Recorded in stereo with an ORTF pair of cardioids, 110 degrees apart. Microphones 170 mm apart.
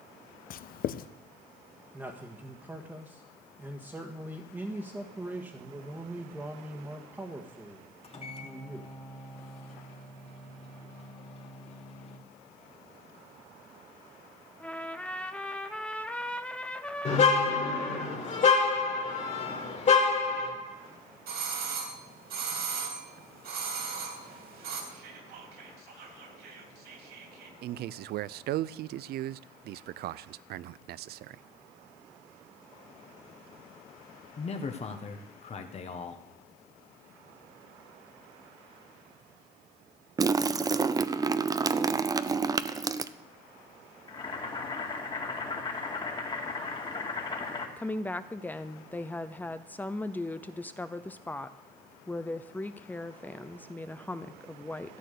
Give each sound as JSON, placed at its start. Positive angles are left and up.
{"t": 0.5, "sound": "writing", "azimuth_deg": 60, "distance_m": 0.6}
{"t": 1.9, "sound": "a man speaking", "azimuth_deg": -10, "distance_m": 1.6}
{"t": 8.0, "sound": "a microwave", "azimuth_deg": 40, "distance_m": 3.0}
{"t": 14.6, "sound": "a trumpet", "azimuth_deg": 5, "distance_m": 0.9}
{"t": 17.1, "sound": "a car horn", "azimuth_deg": 45, "distance_m": 3.5}
{"t": 21.3, "sound": "a doorbell", "azimuth_deg": -65, "distance_m": 3.5}
{"t": 24.9, "sound": "whispering", "azimuth_deg": -70, "distance_m": 3.5}
{"t": 27.6, "sound": "a man speaking", "azimuth_deg": -70, "distance_m": 0.5}
{"t": 34.4, "sound": "a man speaking", "azimuth_deg": 40, "distance_m": 1.4}
{"t": 40.2, "sound": "a splash", "azimuth_deg": -20, "distance_m": 0.7}
{"t": 44.1, "sound": "boiling", "azimuth_deg": 30, "distance_m": 2.5}
{"t": 47.8, "sound": "a woman speaking", "azimuth_deg": 10, "distance_m": 0.6}